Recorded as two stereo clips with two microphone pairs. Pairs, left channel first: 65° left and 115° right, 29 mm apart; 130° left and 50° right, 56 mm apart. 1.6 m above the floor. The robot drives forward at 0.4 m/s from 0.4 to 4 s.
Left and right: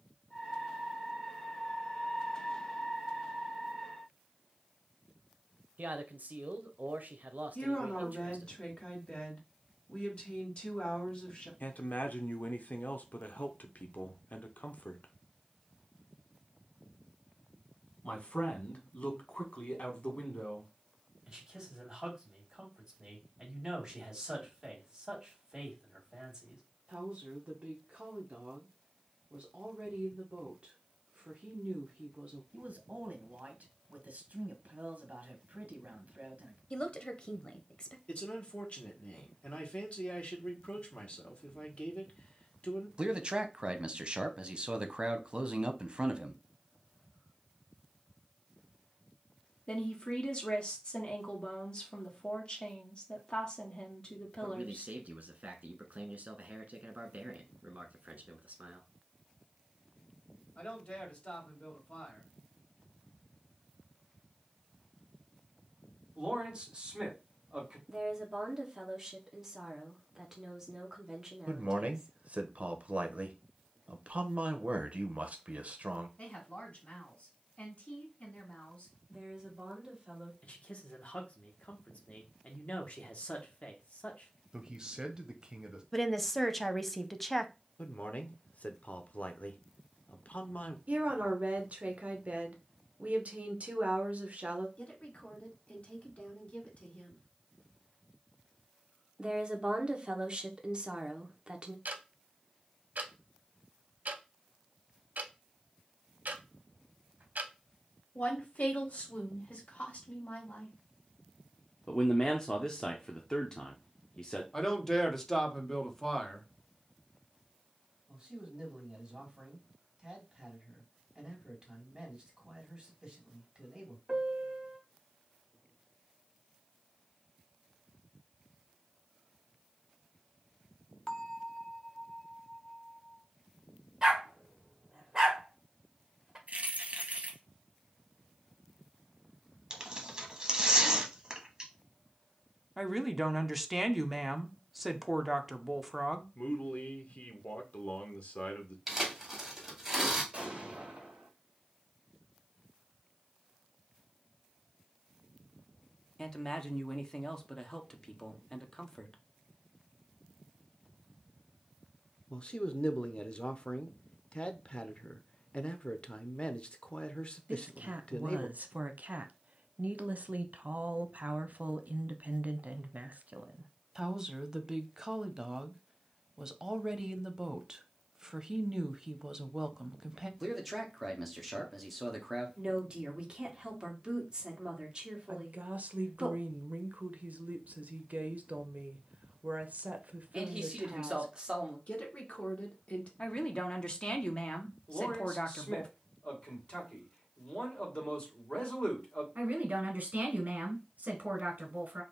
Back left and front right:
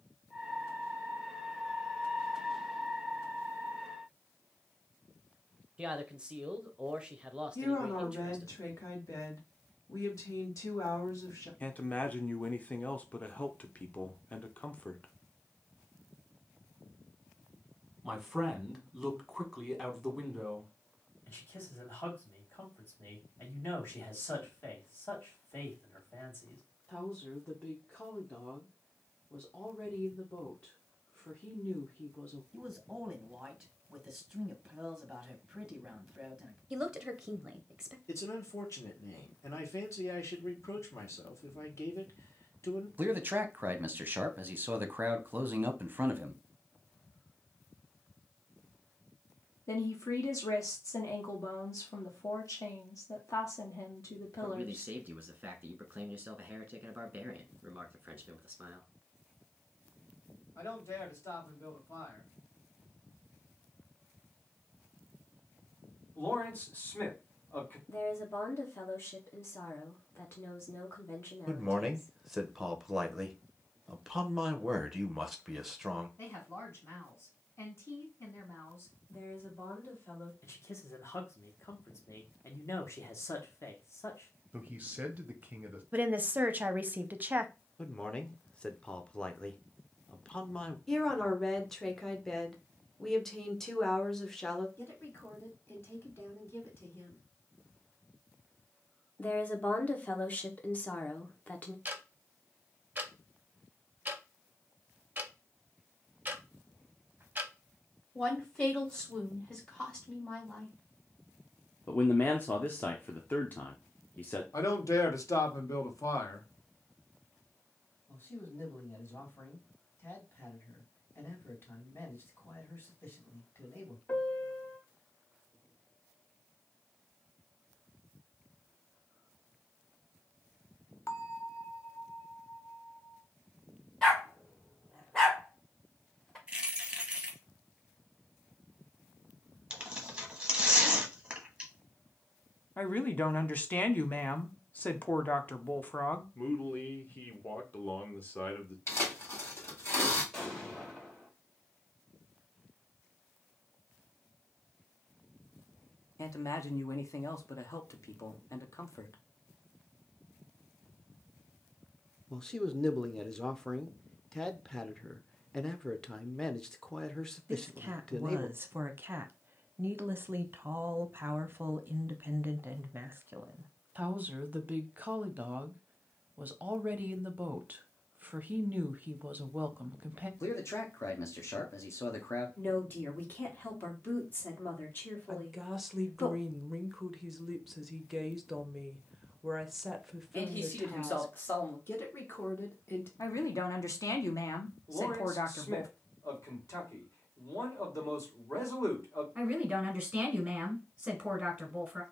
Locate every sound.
5.8 s a man speaking: 120° right, 0.6 m
7.5 s a woman speaking: 115° left, 1.9 m
11.6 s a man speaking: 70° left, 0.6 m
18.0 s a man speaking: 45° left, 1.4 m
21.3 s a man speaking: 175° left, 2.0 m
26.9 s a woman speaking: 160° right, 0.8 m
32.5 s a man speaking: 130° right, 1.6 m
36.7 s a woman speaking: 35° left, 0.6 m
38.1 s a man speaking: 105° left, 1.1 m
43.0 s a man speaking: 80° right, 0.6 m
49.7 s a woman speaking: 120° left, 1.2 m
54.4 s a man speaking: 110° right, 1.1 m
60.5 s a man speaking: 105° left, 2 m
66.2 s a man speaking: 170° right, 1.9 m
67.9 s a woman speaking: 170° left, 0.9 m
71.5 s a man speaking: 130° right, 0.8 m
76.2 s a woman speaking: 100° left, 2 m
79.1 s a woman speaking: 175° right, 2 m
80.4 s a man speaking: 100° left, 1.1 m
84.5 s a man speaking: 80° right, 0.6 m
85.9 s a woman speaking: 10° right, 0.6 m
87.8 s a man speaking: 65° left, 0.6 m
90.9 s a woman speaking: 145° right, 0.8 m
94.8 s a woman speaking: 95° left, 2 m
99.2 s a woman speaking: 165° right, 1.0 m
101.8 s ticking: 105° right, 0.6 m
108.2 s a woman speaking: 60° left, 1.3 m
111.9 s a man speaking: 110° left, 0.6 m
114.5 s a man speaking: 140° left, 1.0 m
118.1 s a man speaking: straight behind, 2 m
124.1 s a piano: 170° right, 0.7 m
131.1 s a bell: 120° left, 0.6 m
134.0 s a dog barking: 165° right, 1.3 m
136.5 s keys jangling: 115° right, 1.0 m
139.7 s tearing paper: 100° right, 1.0 m
142.8 s a woman speaking: 160° left, 0.6 m
146.3 s a man speaking: 75° left, 1.0 m
148.9 s tearing paper: 165° left, 1.9 m
150.3 s an explosion: 150° right, 1.7 m
156.2 s a man speaking: 130° left, 0.8 m
162.3 s a man speaking: 60° left, 0.6 m
167.5 s a woman speaking: 95° right, 0.6 m
173.9 s a woman speaking: 65° right, 0.6 m
180.4 s a man speaking: 155° left, 0.7 m
182.6 s a woman speaking: 175° right, 1.6 m
185.3 s a woman speaking: 130° right, 0.7 m
190.3 s a man speaking: 175° right, 1.5 m
191.9 s a woman speaking: 90° left, 1.2 m
193.2 s a woman speaking: 115° left, 1.0 m
194.9 s a man speaking: 105° left, 1.9 m
199.3 s a woman speaking: 120° right, 1.5 m